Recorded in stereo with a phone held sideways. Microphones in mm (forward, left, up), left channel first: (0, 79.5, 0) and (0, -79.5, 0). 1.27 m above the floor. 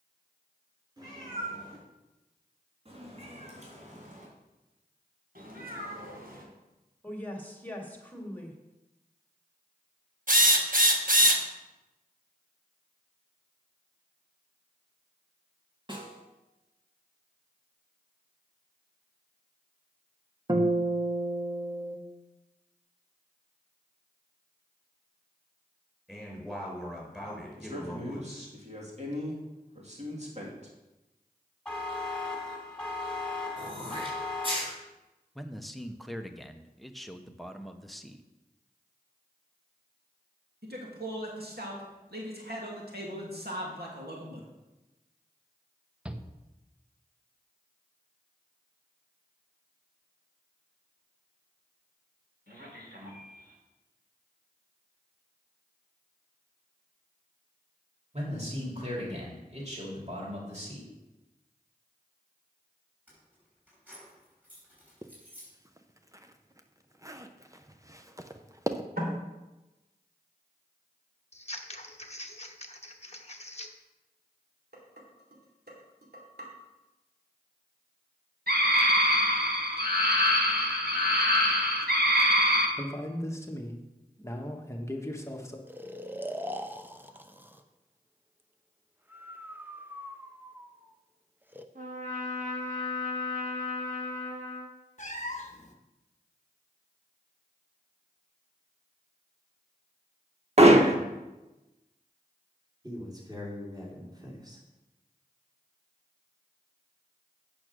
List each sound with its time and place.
1.0 s a cat meowing: 25° right (ahead or behind), 4.5 m; by 6.5 s 70° right (ahead or behind), 3 m
7.0 s a woman speaking: 10° left (ahead or behind), 2 m
10.3 s a drill: 60° right (ahead or behind), 1.1 m
15.9 s a snare drum: 30° right (ahead or behind), 2 m
20.5 s a guitar: 25° right (ahead or behind), 1.4 m
26.1 s a man speaking: centre (ahead or behind), 4.5 m
27.6 s a man speaking: 45° right (ahead or behind), 2.5 m
31.6 s a buzzer: 5° left (ahead or behind), 1.9 m
33.6 s throat clearing: 35° right (ahead or behind), 3.5 m
35.4 s a man speaking: centre (ahead or behind), 0.7 m
40.6 s a man speaking: 80° right, 2 m
46.0 s a shout: 10° right (ahead or behind), 0.8 m
52.5 s a man speaking: 85° right, 3.5 m
58.1 s a man speaking: 45° right (ahead or behind), 3.5 m
63.1 s keys jangling: 10° right (ahead or behind), 6 m
65.0 s a zipper: 20° right (ahead or behind), 0.6 m
69.0 s knocking: 75° right (ahead or behind), 3 m
71.3 s scissors: 40° left (ahead or behind), 0.8 m
74.7 s dishes clattering: 80° right, 2.5 m
78.5 s a scream: 75° right (ahead or behind), 2 m
82.8 s a man speaking: 15° left (ahead or behind), 1.1 m
85.7 s snoring: 10° right (ahead or behind), 0.6 m
91.8 s a trumpet: 50° right (ahead or behind), 1.6 m
95.0 s a cat meowing: 50° left (ahead or behind), 0.8 m
100.6 s hammering: 40° right (ahead or behind), 1.0 m
102.8 s a man speaking: 25° right (ahead or behind), 3 m